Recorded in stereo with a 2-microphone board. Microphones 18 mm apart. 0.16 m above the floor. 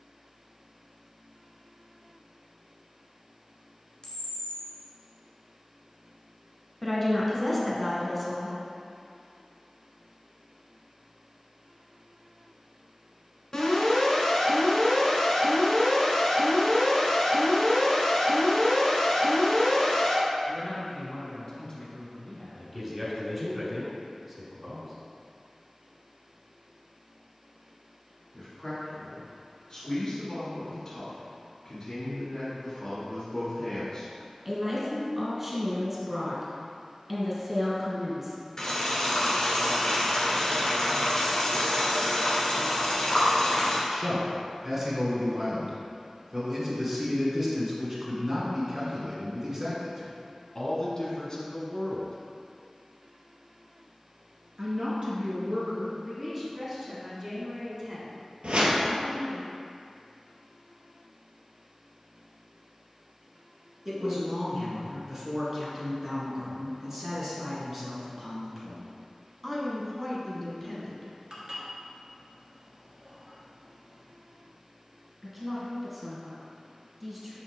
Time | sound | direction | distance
4.0 | a camera shutter | 40° left (ahead or behind) | 1.6 m
6.8 | a woman speaking | 5° left (ahead or behind) | 1.1 m
13.5 | an alarm | 35° left (ahead or behind) | 1.6 m
20.5 | a man speaking | 20° left (ahead or behind) | 1.1 m
22.5 | a man speaking | 20° right (ahead or behind) | 1.5 m
28.3 | a man speaking | 10° left (ahead or behind) | 2.0 m
34.5 | a woman speaking | 20° right (ahead or behind) | 2 m
38.6 | boiling | 30° left (ahead or behind) | 1.7 m
43.9 | a man speaking | 30° right (ahead or behind) | 1.9 m
50.5 | a man speaking | 35° left (ahead or behind) | 1.2 m
54.6 | a woman speaking | 45° right (ahead or behind) | 1.9 m
56.0 | a woman speaking | 25° right (ahead or behind) | 1.7 m
58.4 | a whoosh | 75° right (ahead or behind) | 0.9 m
63.9 | a man speaking | 20° right (ahead or behind) | 2 m
69.4 | a woman speaking | centre (ahead or behind) | 1.2 m
71.3 | dishes clattering | 60° right (ahead or behind) | 1.4 m
75.2 | a woman speaking | 15° right (ahead or behind) | 1.9 m